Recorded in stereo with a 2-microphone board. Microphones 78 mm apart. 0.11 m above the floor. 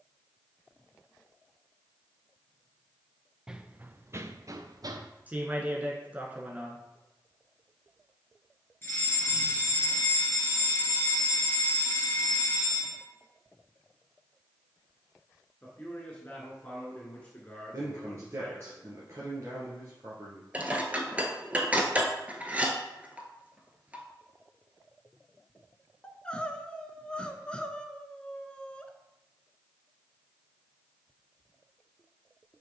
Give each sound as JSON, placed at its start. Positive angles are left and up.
{"t": 3.5, "sound": "running footsteps", "side_deg": -10, "distance_m": 0.7}
{"t": 5.3, "sound": "a man speaking", "side_deg": -20, "distance_m": 1.4}
{"t": 8.8, "sound": "a fire alarm", "side_deg": 25, "distance_m": 3.0}
{"t": 15.6, "sound": "a man speaking", "side_deg": 20, "distance_m": 1.8}
{"t": 17.7, "sound": "a man speaking", "side_deg": -35, "distance_m": 2.0}
{"t": 20.5, "sound": "dishes clattering", "side_deg": -20, "distance_m": 1.1}
{"t": 26.0, "sound": "crying", "side_deg": 15, "distance_m": 0.7}